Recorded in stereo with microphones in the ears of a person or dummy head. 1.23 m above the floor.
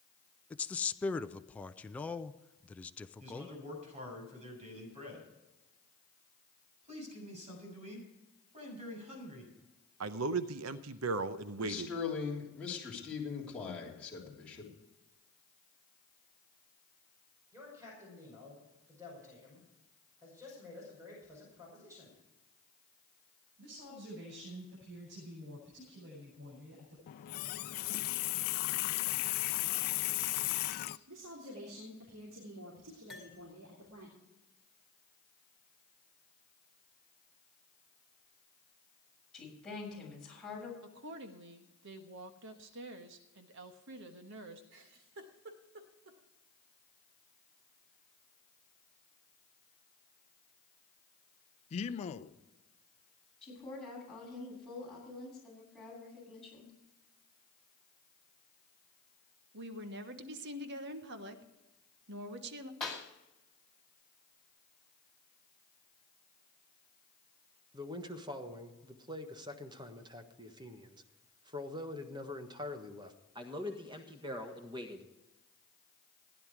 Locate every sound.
0.5 s a man speaking: 10° left (ahead or behind), 0.6 m
3.2 s a man speaking: 40° right (ahead or behind), 7 m
10.0 s a man speaking: 75° right (ahead or behind), 0.7 m
11.6 s a man speaking: 5° left (ahead or behind), 3.5 m
17.5 s a man speaking: 20° right (ahead or behind), 5.5 m
23.6 s a woman speaking: 65° right (ahead or behind), 6.5 m
27.1 s a running tap: 50° left (ahead or behind), 0.5 m
31.1 s a woman speaking: 85° right, 3 m
33.1 s cutlery clinking: centre (ahead or behind), 2.5 m
39.3 s a woman speaking: 5° left (ahead or behind), 7 m
40.8 s a woman speaking: 70° right (ahead or behind), 1.3 m
44.7 s a giggle: 65° right (ahead or behind), 1.9 m
51.7 s a man speaking: 35° left (ahead or behind), 0.9 m
53.4 s a woman speaking: 5° left (ahead or behind), 9 m
59.5 s a woman speaking: 60° right (ahead or behind), 1.3 m
62.8 s a clap: centre (ahead or behind), 2.5 m
67.7 s a man speaking: 25° right (ahead or behind), 1.4 m
73.3 s a man speaking: 25° right (ahead or behind), 1.6 m